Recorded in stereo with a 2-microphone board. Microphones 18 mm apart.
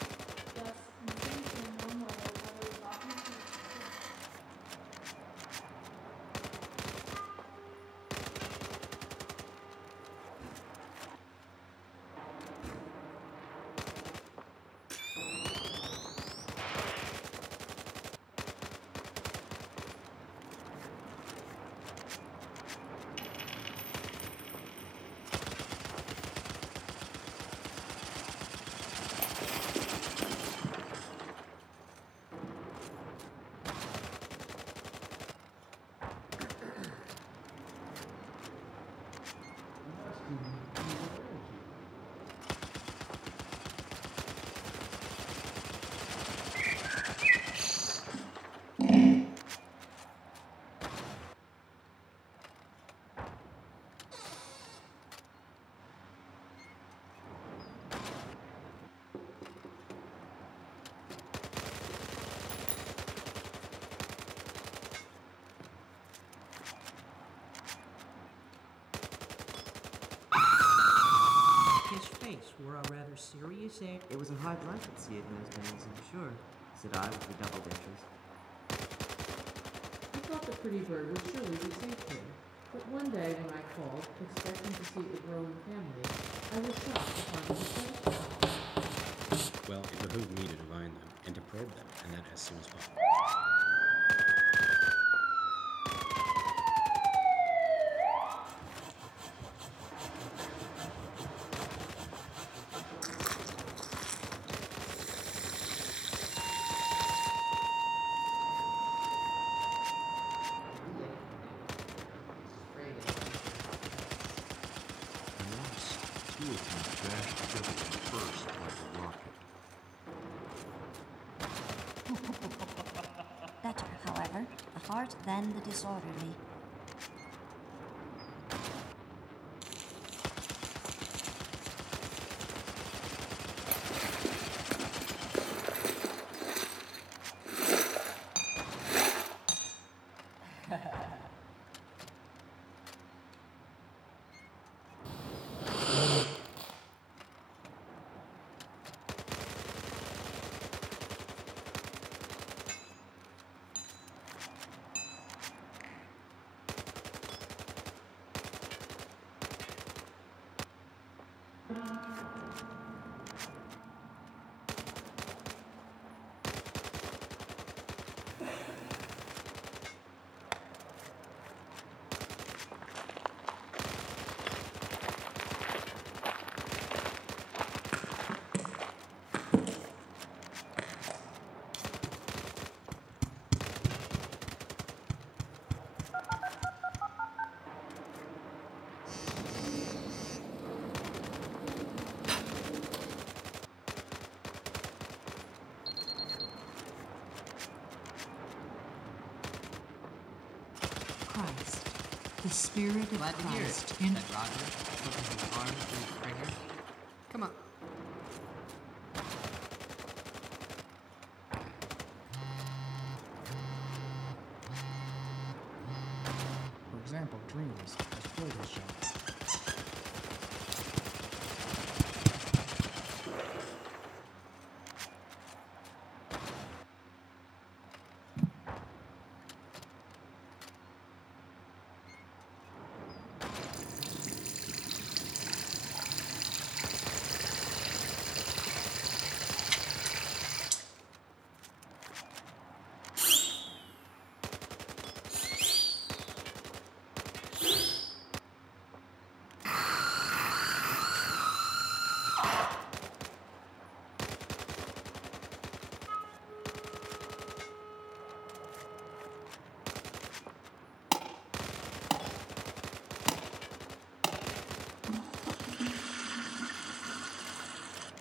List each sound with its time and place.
0.6 s a woman speaking: 75° left (ahead or behind), 9 m
2.9 s a dropped coin: 55° right (ahead or behind), 7 m
7.1 s a flute: 35° left (ahead or behind), 3 m
10.4 s knocking: 30° right (ahead or behind), 2 m
14.9 s a camera shutter: 25° left (ahead or behind), 5 m
16.6 s a gunshot: 85° left, 10 m
23.2 s a dropped coin: 70° left (ahead or behind), 2.5 m
29.2 s dishes clattering: 10° left (ahead or behind), 3 m
30.6 s footsteps: 65° right (ahead or behind), 0.6 m; by 34.5 s 50° left (ahead or behind), 4.5 m
36.4 s throat clearing: 65° right (ahead or behind), 3 m
39.8 s a man speaking: 50° left (ahead or behind), 8 m
46.5 s a bird: 40° right (ahead or behind), 1.8 m
48.1 s scissors: 55° left (ahead or behind), 9 m
54.1 s a cupboard door: 30° left (ahead or behind), 6.5 m
59.1 s knocking: 65° left (ahead or behind), 8.5 m
62.5 s a bicycle bell: 75° left (ahead or behind), 3 m
65.6 s a thud: 50° left (ahead or behind), 7.5 m
70.3 s a scream: centre (ahead or behind), 1.6 m
71.9 s a man speaking: 10° left (ahead or behind), 1.9 m
74.1 s a man speaking: 35° right (ahead or behind), 1.8 m
80.1 s a woman speaking: 5° right (ahead or behind), 3.5 m
87.0 s writing: 5° left (ahead or behind), 1.2 m
89.7 s a man speaking: 5° left (ahead or behind), 2 m
93.0 s a siren: 45° left (ahead or behind), 2.5 m; by 98.3 s 70° left (ahead or behind), 5.5 m
98.5 s sawing: 40° right (ahead or behind), 6 m
103.0 s chewing: 35° left (ahead or behind), 0.5 m
104.8 s a running tap: 40° right (ahead or behind), 2.5 m
106.3 s a violin: 10° right (ahead or behind), 3.5 m
110.7 s a man speaking: 35° left (ahead or behind), 9 m
115.4 s a man speaking: centre (ahead or behind), 2 m
122.1 s laughter: 15° left (ahead or behind), 1.0 m
123.6 s a woman speaking: 30° left (ahead or behind), 1.4 m
129.6 s crumpling: 40° right (ahead or behind), 3 m
133.7 s dishes clattering: 25° right (ahead or behind), 2 m
138.3 s hammering: 80° right, 5 m
140.4 s laughter: 10° right (ahead or behind), 1.0 m
145.1 s snoring: 70° left (ahead or behind), 3 m
146.3 s a crack: 80° left, 5 m
152.7 s hammering: 70° right (ahead or behind), 4 m
155.8 s a finger snap: 35° left (ahead or behind), 8.5 m
161.7 s a piano: 70° left (ahead or behind), 8 m
168.3 s a cough: centre (ahead or behind), 1.3 m
170.5 s tapping: 40° right (ahead or behind), 0.9 m
172.5 s footsteps: 20° left (ahead or behind), 2 m; by 178.9 s 45° left (ahead or behind), 2 m
177.9 s a thud: centre (ahead or behind), 4 m
181.7 s tape being pulled: 45° right (ahead or behind), 2.0 m
186.1 s a phone buzzing: 30° left (ahead or behind), 1.7 m
189.4 s dishes clattering: 20° left (ahead or behind), 4.5 m
192.3 s breathing: 30° right (ahead or behind), 1.0 m
195.9 s an alarm: 35° right (ahead or behind), 1.7 m
201.3 s a woman speaking: 15° left (ahead or behind), 1.7 m
203.2 s a man speaking: 25° left (ahead or behind), 1.8 m
206.5 s tapping: 30° left (ahead or behind), 7.5 m
212.3 s a phone buzzing: 25° left (ahead or behind), 1.3 m
216.9 s a man speaking: centre (ahead or behind), 1.1 m
219.0 s a squeak: 35° right (ahead or behind), 2.0 m
220.7 s tape being pulled: 10° right (ahead or behind), 0.6 m
223.2 s a cough: 15° right (ahead or behind), 9.5 m
228.4 s a thud: 5° right (ahead or behind), 0.6 m
233.5 s a running tap: 45° right (ahead or behind), 3 m
239.7 s a splash: 30° right (ahead or behind), 1.3 m
243.2 s a siren: 5° right (ahead or behind), 3 m; by 248.1 s 50° right (ahead or behind), 9 m
249.7 s a scream: 30° right (ahead or behind), 5 m
256.1 s a flute: 25° left (ahead or behind), 1.2 m
261.1 s an alarm: 10° right (ahead or behind), 2.5 m
265.1 s a toilet flushing: 20° right (ahead or behind), 0.5 m